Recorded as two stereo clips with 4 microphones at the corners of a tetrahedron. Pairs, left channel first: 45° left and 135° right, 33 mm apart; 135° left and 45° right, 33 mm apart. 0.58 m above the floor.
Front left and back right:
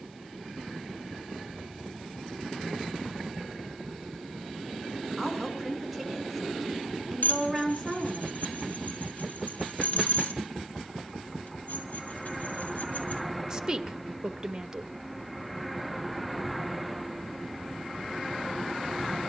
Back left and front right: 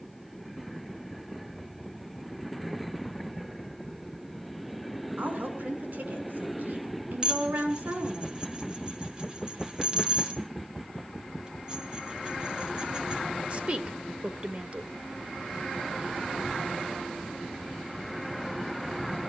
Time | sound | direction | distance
5.2 | a woman speaking | 45° right | 5.5 m
7.2 | dishes clattering | 15° left | 2 m
13.5 | a woman speaking | 75° right | 1.5 m